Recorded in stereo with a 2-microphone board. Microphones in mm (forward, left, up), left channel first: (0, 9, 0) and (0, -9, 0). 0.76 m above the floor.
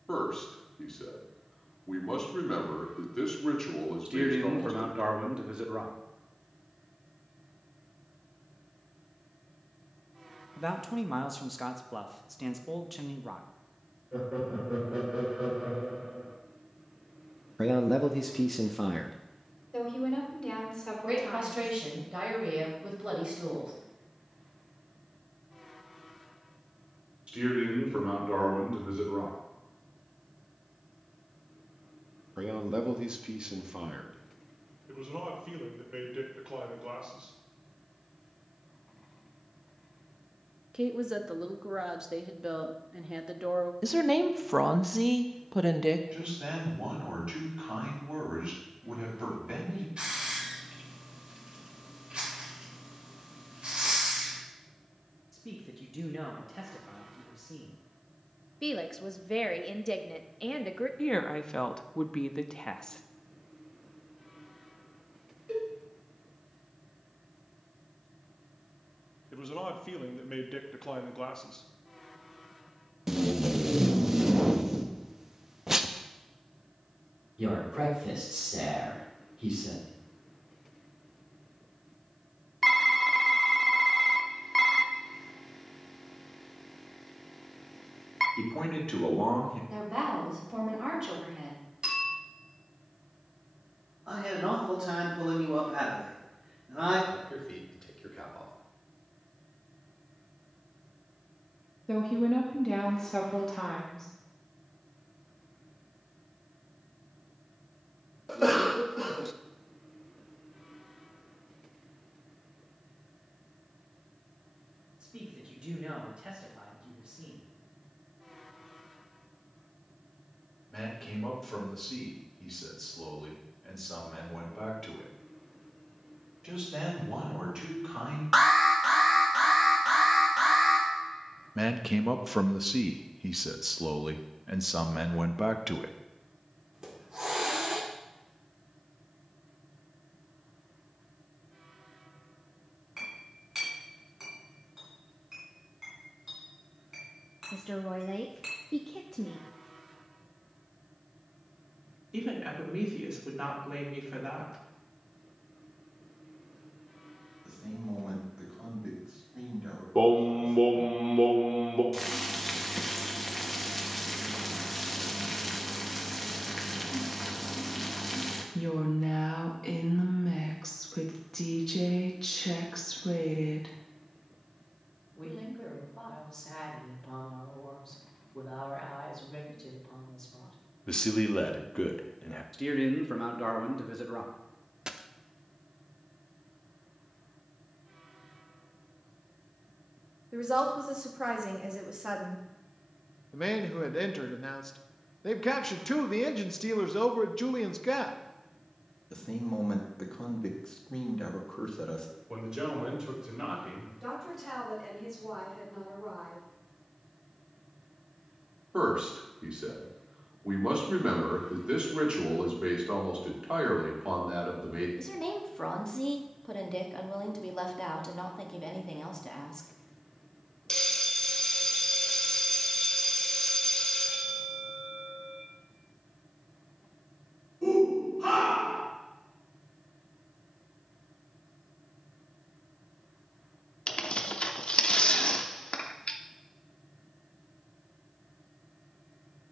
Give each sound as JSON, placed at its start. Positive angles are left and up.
{"t": 0.1, "sound": "a man speaking", "side_deg": 25, "distance_m": 1.5}
{"t": 4.0, "sound": "a man speaking", "side_deg": -65, "distance_m": 1.3}
{"t": 10.6, "sound": "a man speaking", "side_deg": 0, "distance_m": 0.7}
{"t": 14.1, "sound": "laughter", "side_deg": -60, "distance_m": 2.5}
{"t": 17.6, "sound": "a man speaking", "side_deg": 10, "distance_m": 0.5}
{"t": 19.7, "sound": "a woman speaking", "side_deg": 45, "distance_m": 2.0}
{"t": 21.0, "sound": "a woman speaking", "side_deg": -75, "distance_m": 3.5}
{"t": 27.3, "sound": "a man speaking", "side_deg": -70, "distance_m": 2.0}
{"t": 32.4, "sound": "a man speaking", "side_deg": -50, "distance_m": 0.9}
{"t": 34.9, "sound": "a man speaking", "side_deg": -65, "distance_m": 2.0}
{"t": 40.7, "sound": "a woman speaking", "side_deg": -35, "distance_m": 0.7}
{"t": 43.8, "sound": "a woman speaking", "side_deg": 0, "distance_m": 0.5}
{"t": 46.1, "sound": "a man speaking", "side_deg": -75, "distance_m": 3.5}
{"t": 50.0, "sound": "a hiss", "side_deg": -70, "distance_m": 3.5}
{"t": 55.3, "sound": "a man speaking", "side_deg": -5, "distance_m": 1.1}
{"t": 58.6, "sound": "a woman speaking", "side_deg": 25, "distance_m": 0.7}
{"t": 61.0, "sound": "a woman speaking", "side_deg": 45, "distance_m": 0.6}
{"t": 65.5, "sound": "a cowbell", "side_deg": -85, "distance_m": 2.5}
{"t": 69.3, "sound": "a man speaking", "side_deg": 30, "distance_m": 0.9}
{"t": 73.1, "sound": "tape being pulled", "side_deg": -20, "distance_m": 0.6}
{"t": 77.4, "sound": "a man speaking", "side_deg": -50, "distance_m": 4.5}
{"t": 82.6, "sound": "typing on a keyboard", "side_deg": 5, "distance_m": 0.7}
{"t": 88.4, "sound": "a man speaking", "side_deg": 55, "distance_m": 1.8}
{"t": 89.7, "sound": "a woman speaking", "side_deg": -45, "distance_m": 4.5}
{"t": 91.8, "sound": "a bell", "side_deg": -60, "distance_m": 4.0}
{"t": 94.1, "sound": "a man speaking", "side_deg": -50, "distance_m": 1.9}
{"t": 97.1, "sound": "a man speaking", "side_deg": 35, "distance_m": 2.5}
{"t": 101.9, "sound": "a woman speaking", "side_deg": 30, "distance_m": 1.0}
{"t": 108.3, "sound": "a cough", "side_deg": 5, "distance_m": 0.6}
{"t": 115.0, "sound": "a man speaking", "side_deg": -70, "distance_m": 3.0}
{"t": 120.7, "sound": "a man speaking", "side_deg": 5, "distance_m": 3.0}
{"t": 126.4, "sound": "a man speaking", "side_deg": -45, "distance_m": 4.5}
{"t": 128.3, "sound": "an alarm", "side_deg": 0, "distance_m": 1.6}
{"t": 131.6, "sound": "a man speaking", "side_deg": -10, "distance_m": 0.6}
{"t": 136.7, "sound": "a hiss", "side_deg": -40, "distance_m": 1.9}
{"t": 143.0, "sound": "a clink", "side_deg": -15, "distance_m": 4.5}
{"t": 147.5, "sound": "a woman speaking", "side_deg": 20, "distance_m": 0.6}
{"t": 152.1, "sound": "a woman speaking", "side_deg": -35, "distance_m": 2.0}
{"t": 157.4, "sound": "a man speaking", "side_deg": -45, "distance_m": 4.0}
{"t": 159.9, "sound": "singing", "side_deg": -80, "distance_m": 1.4}
{"t": 161.9, "sound": "boiling", "side_deg": 10, "distance_m": 1.1}
{"t": 168.5, "sound": "a woman speaking", "side_deg": 25, "distance_m": 1.1}
{"t": 175.2, "sound": "a woman speaking", "side_deg": 15, "distance_m": 3.0}
{"t": 180.9, "sound": "a man speaking", "side_deg": 60, "distance_m": 0.9}
{"t": 182.5, "sound": "a man speaking", "side_deg": 0, "distance_m": 0.9}
{"t": 184.9, "sound": "a dropped coin", "side_deg": -50, "distance_m": 0.6}
{"t": 190.3, "sound": "a woman speaking", "side_deg": -45, "distance_m": 1.4}
{"t": 193.3, "sound": "a man speaking", "side_deg": 25, "distance_m": 0.7}
{"t": 199.1, "sound": "a man speaking", "side_deg": 50, "distance_m": 1.3}
{"t": 202.3, "sound": "a man speaking", "side_deg": -40, "distance_m": 3.0}
{"t": 204.0, "sound": "a woman speaking", "side_deg": -5, "distance_m": 5.0}
{"t": 208.7, "sound": "a man speaking", "side_deg": -65, "distance_m": 2.0}
{"t": 215.0, "sound": "a woman speaking", "side_deg": 35, "distance_m": 1.2}
{"t": 220.7, "sound": "a bell", "side_deg": 35, "distance_m": 1.2}
{"t": 227.6, "sound": "a shout", "side_deg": 20, "distance_m": 4.0}
{"t": 233.9, "sound": "tearing paper", "side_deg": 85, "distance_m": 0.6}